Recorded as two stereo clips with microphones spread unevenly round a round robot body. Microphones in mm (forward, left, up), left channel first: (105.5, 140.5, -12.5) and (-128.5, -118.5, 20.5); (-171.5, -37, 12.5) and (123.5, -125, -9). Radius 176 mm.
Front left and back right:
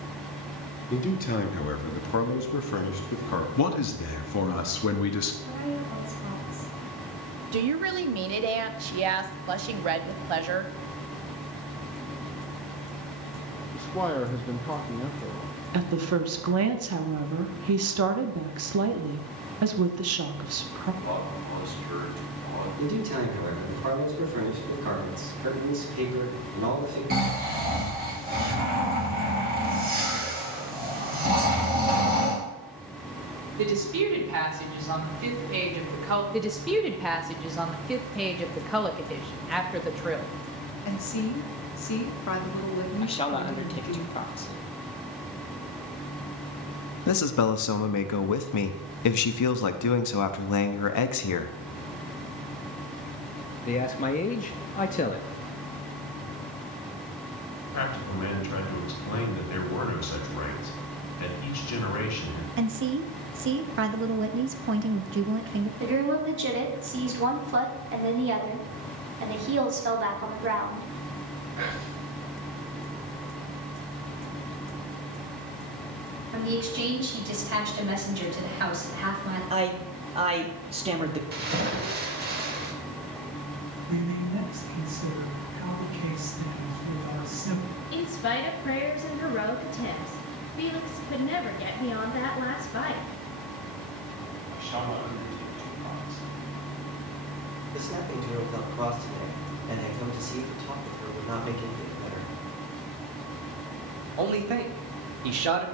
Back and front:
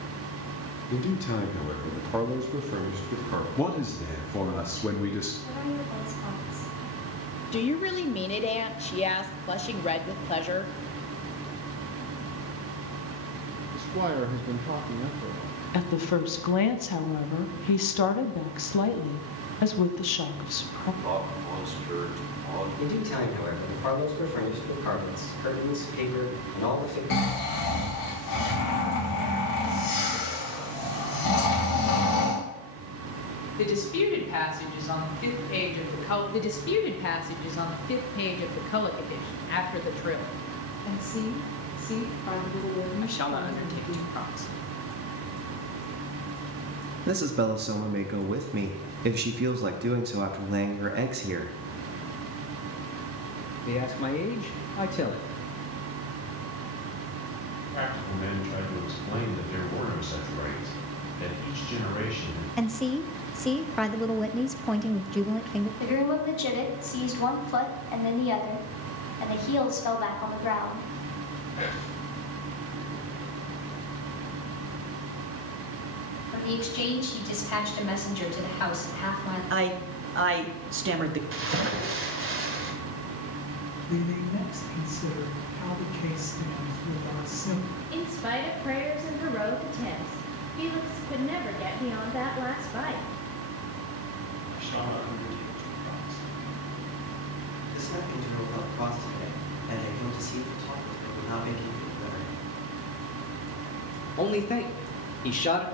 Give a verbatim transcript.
In due time, however, the parlors were furnished with carpet. What is there for us when we just... What are your folks' calls? Do you really mean it, Aunt? She asked, flushing red with pleasure. The squire has been talking after all. At the first glance, however, he started back slightly, as with the shock of surprise. In due time, however, the parlors were furnished with carpets, curtains, paper, and all the figures. The disputed passage is on the fifth page of the Kullak. The disputed passage is on the fifth page of the Kullak edition, after the trill. And see, see, by the little ribbon. I shall not undertake to promise. Missus Bellasoma may go with me, if she feels like doing so after laying her eggs here. They ask my age, I tell it. Practical man tried to explain that there were no such rights, that each generation... And see, see, cried the little Whitneys, pointing with jubilant finger. The groom of the gibbet seized one foot and then the other, and the heels fell back on the ground. From the exchange, he dispatched a messenger to the house a half mile. I, I stammered the... We may next consider how the case stands with our simple. In spite of prayers and heroic attempts, Felix could never get beyond that last bite. I shall not undertake to promise. The snapping turtle left cross today, and I come to see if the talk with her would not make anything better. Only think, he shot it.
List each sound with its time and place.
0.9 s a man speaking: 115° left, 1.4 m; by 3.5 s 15° left, 1.3 m
3.6 s a man speaking: 80° left, 1.1 m
5.4 s a woman speaking: 160° left, 5 m
7.5 s a woman speaking: 125° right, 1.0 m
13.7 s a man speaking: 30° right, 0.5 m
15.7 s a woman speaking: straight behind, 1.0 m
21.0 s a man speaking: 80° right, 3 m
22.8 s a man speaking: straight behind, 5.5 m
27.1 s snoring: 160° left, 2.5 m
33.6 s a woman speaking: 170° right, 3.5 m
36.3 s a woman speaking: 130° left, 0.7 m
40.9 s a woman speaking: 85° left, 1.3 m
43.0 s a man speaking: 115° left, 0.9 m
47.1 s a man speaking: 35° left, 0.7 m
53.6 s a man speaking: 100° left, 0.5 m
57.7 s a man speaking: 90° left, 2.5 m
62.6 s a woman speaking: 100° right, 0.7 m
65.8 s a woman speaking: 170° left, 2 m
71.6 s whispering: 135° right, 0.9 m
76.3 s a woman speaking: 165° left, 4.5 m
79.5 s a man speaking: 55° right, 1.1 m
81.3 s a splash: 65° right, 1.8 m
83.9 s a man speaking: 155° right, 5.5 m
87.9 s a woman speaking: 60° left, 1.2 m
94.5 s a man speaking: 60° right, 4.5 m
97.7 s a man speaking: 150° left, 3.5 m
104.2 s a man speaking: 130° right, 2.0 m